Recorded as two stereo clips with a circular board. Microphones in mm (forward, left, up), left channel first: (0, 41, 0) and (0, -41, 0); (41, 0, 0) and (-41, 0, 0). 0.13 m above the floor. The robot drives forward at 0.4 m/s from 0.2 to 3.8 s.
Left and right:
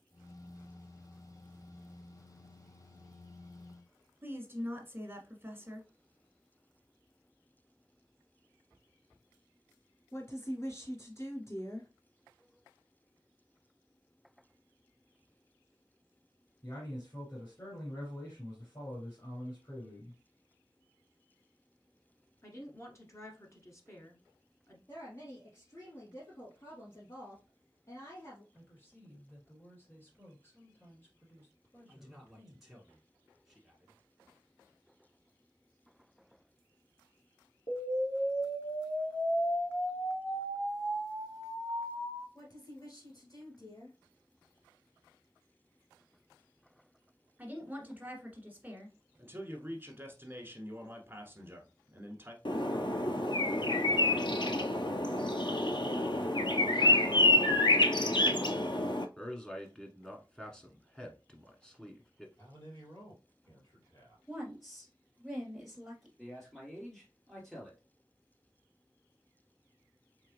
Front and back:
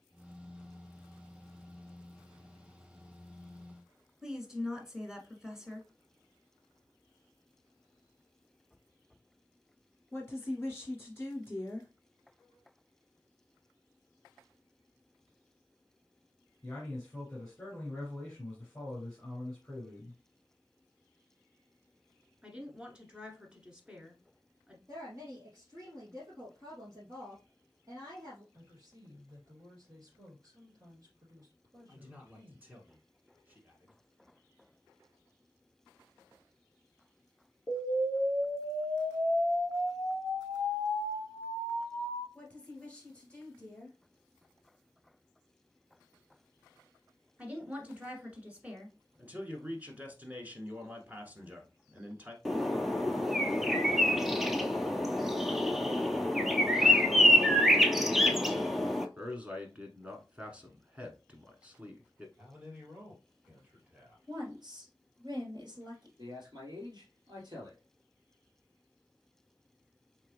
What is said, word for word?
Please do not say that, Professor. What does he wish you to do, dear? The audience felt that a startling revelation was to follow this ominous prelude. I didn't want to drive her to despair. I... There are many extremely difficult problems involved, and I have... I perceived that the words they spoke sometimes produced pleasure. I do not like to tell you, she added. What does he wish you to do, dear? I didn't want to drive her to despair. Until you reach your destination, you are my passenger. And in time... I did not fasten head to my sleeve. It... How in any row? Answered Hap. Once. Rim is lucky. They ask my age, I tell it.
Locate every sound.
4.2 s a woman speaking: 105° right, 1.4 m
10.1 s a woman speaking: 60° left, 2.5 m
16.6 s a man speaking: 75° left, 2.5 m
22.4 s a woman speaking: 105° left, 1.3 m
24.9 s a woman speaking: 130° left, 2.5 m
28.5 s a woman speaking: 150° left, 3 m
31.9 s a man speaking: straight behind, 1.4 m
37.7 s an explosion: 110° left, 2.5 m
42.4 s a woman speaking: 75° left, 1.9 m
47.4 s a woman speaking: 135° right, 1.5 m
49.2 s a man speaking: 130° right, 1.2 m
52.5 s a bird: 95° left, 0.6 m
59.2 s a man speaking: 145° left, 1.0 m
62.4 s a man speaking: 105° left, 3 m
64.3 s a woman speaking: straight behind, 2.5 m
66.2 s a man speaking: 175° left, 2.5 m